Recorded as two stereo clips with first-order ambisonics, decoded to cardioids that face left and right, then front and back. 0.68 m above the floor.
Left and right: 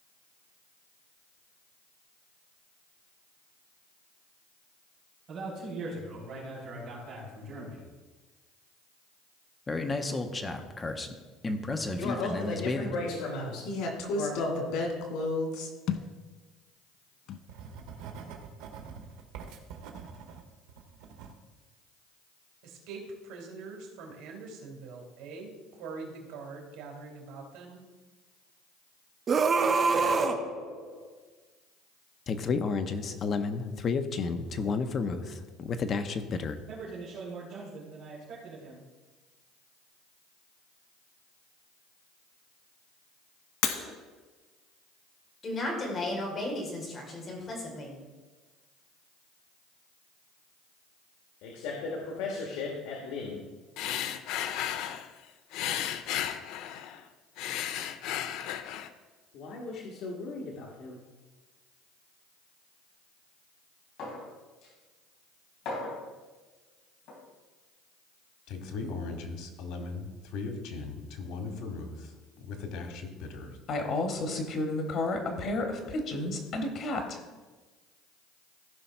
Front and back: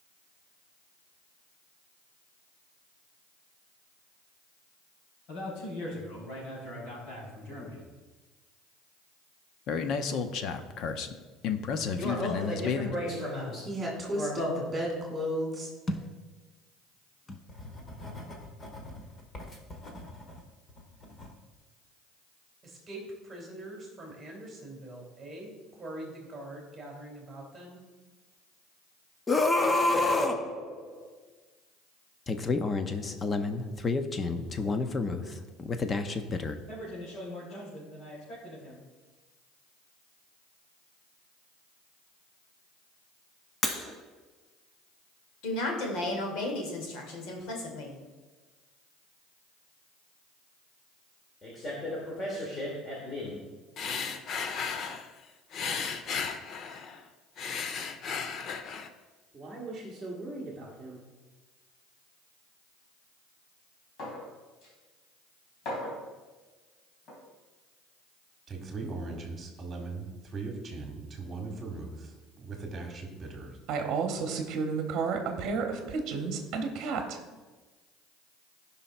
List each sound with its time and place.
5.3 s a man speaking: 35° right, 4 m; by 7.9 s 40° right, 5 m
9.7 s a man speaking: 15° left, 0.7 m
11.9 s a man speaking: 60° left, 3 m
13.7 s a woman speaking: 105° left, 2 m
15.9 s a thud: 70° left, 0.7 m
17.5 s writing: 70° right, 1.1 m
22.6 s a woman speaking: 105° right, 2.5 m
29.3 s a scream: 60° right, 0.6 m
32.3 s a man speaking: 55° left, 0.6 m
36.7 s a man speaking: 50° right, 3 m
43.6 s breaking glass: 70° left, 1.1 m
45.4 s a woman speaking: 20° left, 2.5 m
51.4 s a man speaking: 75° left, 1.8 m
53.8 s breathing: 55° left, 0.6 m
59.3 s a woman speaking: 100° left, 1.4 m
64.0 s a clink: 45° left, 3 m
68.5 s a man speaking: 110° left, 1.6 m
73.7 s a woman speaking: 140° left, 1.0 m